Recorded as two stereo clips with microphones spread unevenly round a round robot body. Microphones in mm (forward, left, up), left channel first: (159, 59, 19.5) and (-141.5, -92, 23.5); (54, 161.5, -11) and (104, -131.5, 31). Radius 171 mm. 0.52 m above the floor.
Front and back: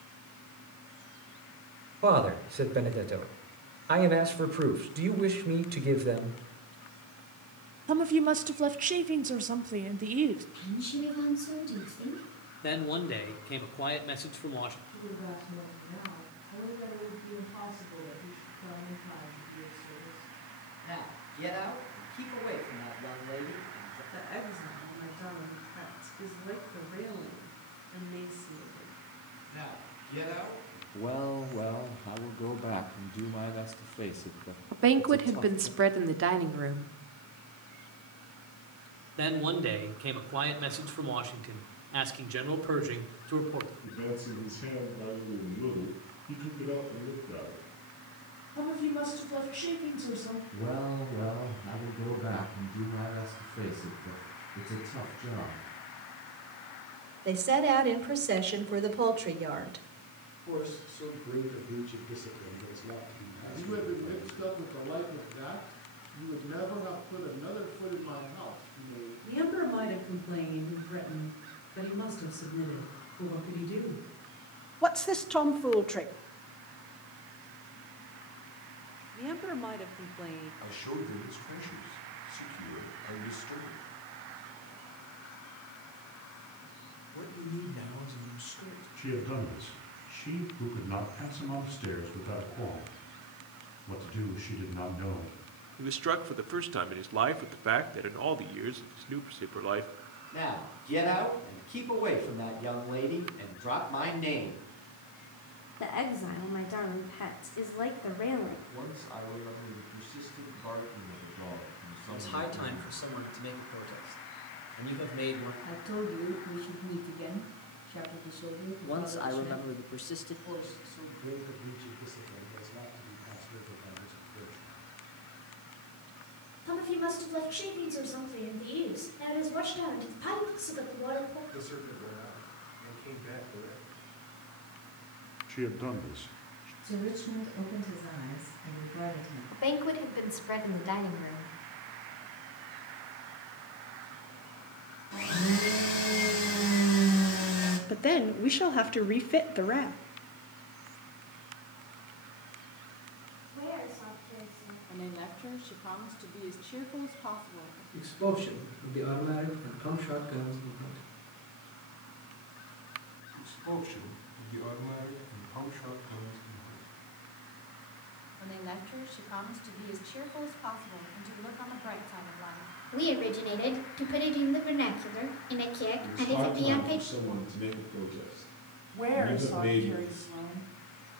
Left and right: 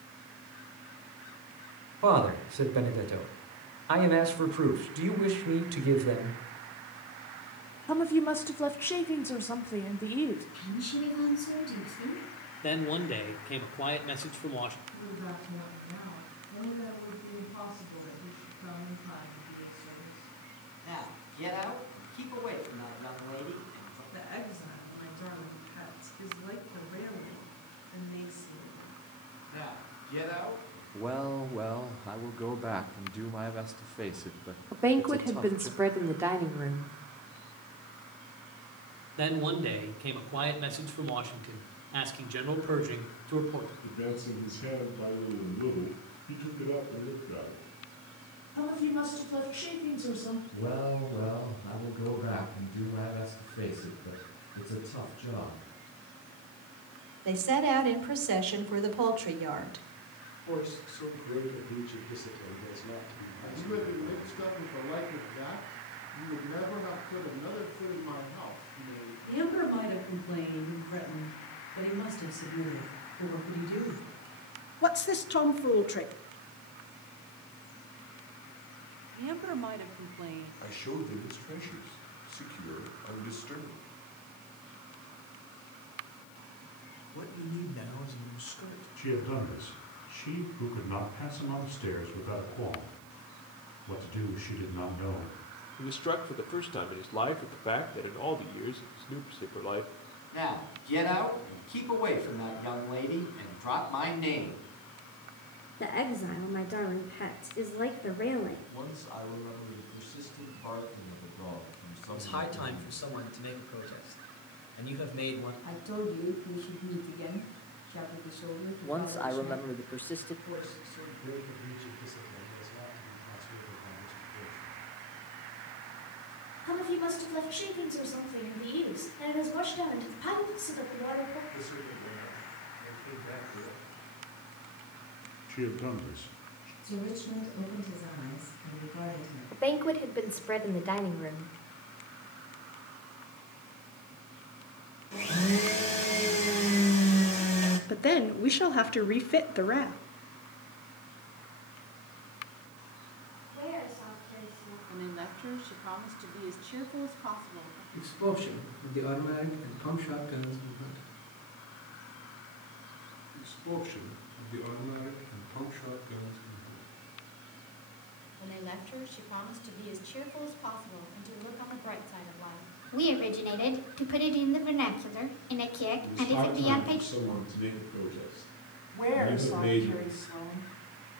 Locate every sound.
2.0 s a man speaking: 95° right, 1.9 m
7.9 s a woman speaking: 160° left, 0.8 m
10.5 s a woman speaking: 65° left, 7.5 m
12.6 s a man speaking: 70° left, 1.2 m
14.9 s a woman speaking: 55° left, 5.5 m
20.8 s a man speaking: 85° left, 4.5 m
24.1 s a woman speaking: 75° left, 7 m
29.5 s a man speaking: 70° left, 5.5 m
30.9 s a man speaking: 25° left, 1.0 m
34.7 s a woman speaking: 170° right, 1.0 m
39.2 s a man speaking: 115° right, 1.8 m
43.8 s a man speaking: 80° left, 6 m
48.5 s a woman speaking: 65° left, 6.5 m
50.5 s a man speaking: 100° left, 6.5 m
57.2 s a woman speaking: 95° right, 1.8 m
60.5 s a man speaking: 95° left, 4.5 m
63.4 s a man speaking: 75° left, 5.5 m
69.2 s a woman speaking: 90° left, 8 m
74.8 s a woman speaking: 115° left, 0.9 m
79.1 s a woman speaking: 60° right, 1.2 m
80.6 s a man speaking: 45° left, 3.5 m
87.1 s a man speaking: 75° left, 2.5 m
89.0 s a man speaking: 100° left, 6.5 m
95.8 s a man speaking: 165° left, 0.9 m
100.3 s a man speaking: 95° left, 4 m
105.8 s a woman speaking: 55° left, 1.1 m
108.7 s a man speaking: 110° left, 4 m
112.1 s a man speaking: 75° left, 2 m
115.6 s a woman speaking: 75° left, 4.5 m
118.8 s a man speaking: 30° left, 1.1 m
120.5 s a man speaking: 55° left, 4.5 m
126.7 s a woman speaking: 90° left, 8 m
131.5 s a man speaking: 75° left, 9.5 m
135.5 s a man speaking: 115° left, 1.3 m
136.8 s a woman speaking: 70° left, 4.5 m
139.5 s a woman speaking: 20° left, 2.5 m
145.1 s a blender: 35° left, 2.5 m
147.9 s a woman speaking: 80° left, 0.8 m
153.5 s a woman speaking: 80° left, 5 m
154.9 s a woman speaking: 40° right, 1.5 m
157.9 s a man speaking: 90° left, 6.5 m
163.3 s a man speaking: 50° left, 3.5 m
168.4 s a woman speaking: 35° left, 3.5 m
172.9 s a woman speaking: 85° left, 2 m
176.0 s a man speaking: 95° left, 10 m
178.9 s a woman speaking: 100° left, 4 m